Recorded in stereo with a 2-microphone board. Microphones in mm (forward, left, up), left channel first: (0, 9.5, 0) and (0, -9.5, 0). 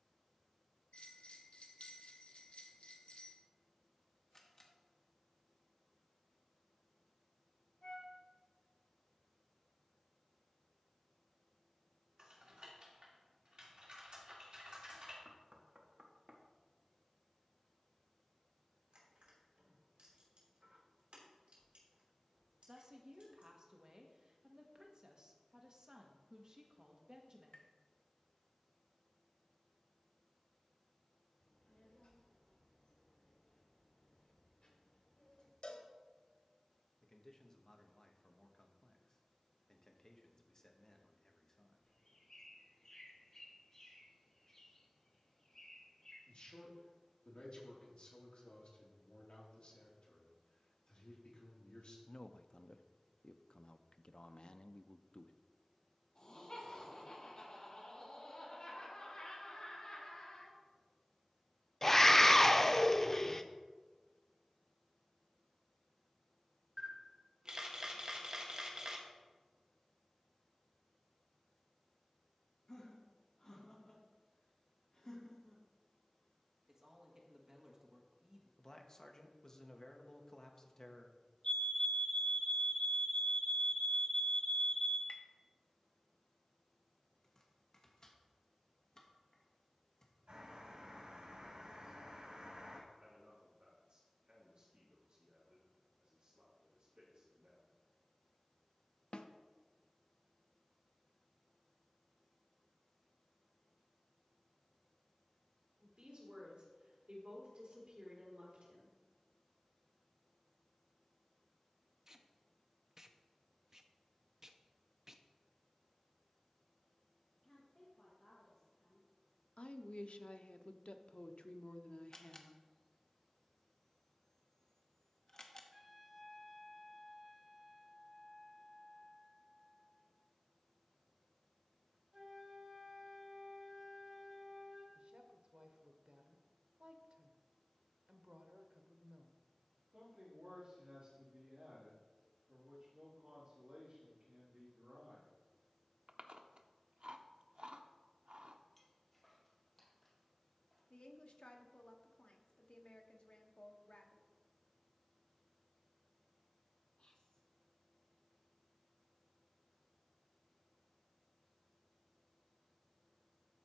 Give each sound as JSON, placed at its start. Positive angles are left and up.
{"t": 0.9, "sound": "a bell", "side_deg": 80, "distance_m": 1.1}
{"t": 4.3, "sound": "a camera shutter", "side_deg": 25, "distance_m": 1.3}
{"t": 7.8, "sound": "a flute", "side_deg": 65, "distance_m": 2.0}
{"t": 12.2, "sound": "typing on a keyboard", "side_deg": -55, "distance_m": 2.5}
{"t": 15.2, "sound": "knocking", "side_deg": -60, "distance_m": 1.0}
{"t": 18.9, "sound": "crushing", "side_deg": -75, "distance_m": 3.0}
{"t": 22.7, "sound": "a woman speaking", "side_deg": -40, "distance_m": 1.3}
{"t": 27.5, "sound": "tapping", "side_deg": 60, "distance_m": 0.8}
{"t": 31.4, "sound": "a child speaking", "side_deg": 70, "distance_m": 3.5}
{"t": 35.6, "sound": "a cowbell", "side_deg": 70, "distance_m": 1.2}
{"t": 37.0, "sound": "a man speaking", "side_deg": 30, "distance_m": 1.0}
{"t": 41.8, "sound": "a bird", "side_deg": 30, "distance_m": 3.0}
{"t": 46.3, "sound": "a man speaking", "side_deg": 60, "distance_m": 2.5}
{"t": 52.1, "sound": "a man speaking", "side_deg": 50, "distance_m": 0.5}
{"t": 56.1, "sound": "laughter", "side_deg": 55, "distance_m": 4.5}
{"t": 61.8, "sound": "a scream", "side_deg": 15, "distance_m": 0.6}
{"t": 66.8, "sound": "a camera shutter", "side_deg": -45, "distance_m": 1.2}
{"t": 72.7, "sound": "laughter", "side_deg": 40, "distance_m": 2.5}
{"t": 76.7, "sound": "a man speaking", "side_deg": -35, "distance_m": 1.6}
{"t": 78.6, "sound": "a man speaking", "side_deg": 30, "distance_m": 1.1}
{"t": 81.4, "sound": "a fire alarm", "side_deg": 65, "distance_m": 1.4}
{"t": 85.1, "sound": "tapping", "side_deg": 70, "distance_m": 0.6}
{"t": 87.2, "sound": "chopping", "side_deg": 35, "distance_m": 1.4}
{"t": 90.3, "sound": "a bird", "side_deg": -80, "distance_m": 4.0}
{"t": 92.9, "sound": "a man speaking", "side_deg": -55, "distance_m": 2.5}
{"t": 99.1, "sound": "a snare drum", "side_deg": 65, "distance_m": 0.5}
{"t": 105.8, "sound": "a woman speaking", "side_deg": -70, "distance_m": 3.5}
{"t": 112.1, "sound": "tape being pulled", "side_deg": -30, "distance_m": 0.5}
{"t": 117.4, "sound": "a woman speaking", "side_deg": 30, "distance_m": 1.9}
{"t": 119.6, "sound": "a woman speaking", "side_deg": 80, "distance_m": 0.7}
{"t": 122.1, "sound": "a camera shutter", "side_deg": 30, "distance_m": 0.8}
{"t": 125.7, "sound": "a trumpet", "side_deg": 5, "distance_m": 1.0}
{"t": 132.1, "sound": "a flute", "side_deg": -35, "distance_m": 1.7}
{"t": 134.9, "sound": "a woman speaking", "side_deg": -70, "distance_m": 1.0}
{"t": 139.9, "sound": "a man speaking", "side_deg": -50, "distance_m": 4.0}
{"t": 146.1, "sound": "chewing", "side_deg": -60, "distance_m": 0.6}
{"t": 148.8, "sound": "footsteps", "side_deg": 10, "distance_m": 2.5}
{"t": 150.9, "sound": "a woman speaking", "side_deg": 75, "distance_m": 1.1}
{"t": 157.0, "sound": "whispering", "side_deg": 55, "distance_m": 2.0}